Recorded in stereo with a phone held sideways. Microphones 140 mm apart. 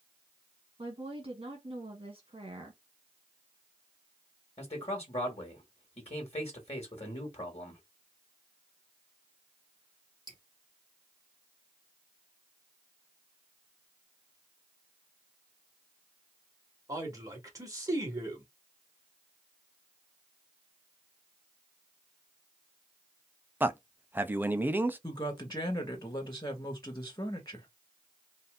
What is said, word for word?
My boy did not know of this prayer. As they crossed Broadway, he came face to face with a new problem. I'd like to see him. But, have you any meetings? Who got the janitor to let us have most of this furniture?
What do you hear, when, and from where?
0.8 s a woman speaking: 40° right (ahead or behind), 1.0 m
4.6 s a man speaking: 45° left (ahead or behind), 1.4 m
10.3 s dripping: 30° right (ahead or behind), 1.5 m
16.9 s a man speaking: 25° right (ahead or behind), 1.6 m
23.6 s a man speaking: 15° right (ahead or behind), 0.6 m
25.0 s a woman speaking: 30° left (ahead or behind), 1.6 m